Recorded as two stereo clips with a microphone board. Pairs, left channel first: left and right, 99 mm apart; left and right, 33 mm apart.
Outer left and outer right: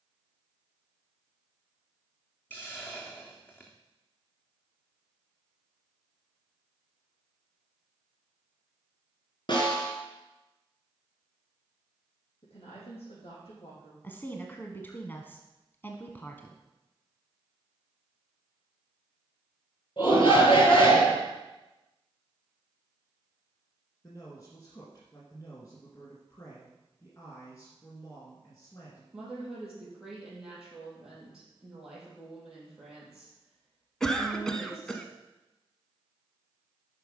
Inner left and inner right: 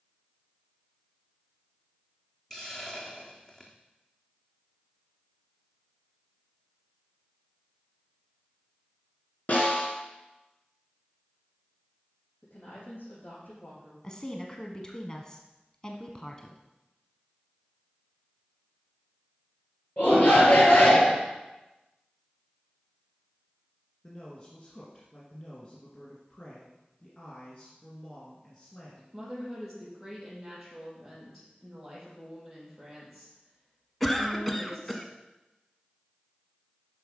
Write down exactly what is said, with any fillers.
A scene occurred between us, and we parted. The nose was hooked like the nose of a bird of prey. The eyes were long and slanting. Motherhood is the great and natural event in the life of a woman in France. In the myths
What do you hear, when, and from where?
2.5 s a hiss: 20° left (ahead or behind), 1.9 m
9.5 s a snare drum: 50° left (ahead or behind), 2.5 m
12.4 s a woman speaking: 80° left, 5.5 m
14.0 s a woman speaking: 20° left (ahead or behind), 1.1 m
20.0 s a shout: 60° left (ahead or behind), 3.5 m
24.0 s a man speaking: 35° left (ahead or behind), 2.5 m
29.1 s a woman speaking: 5° right (ahead or behind), 6 m
34.0 s a cough: 5° left (ahead or behind), 1.2 m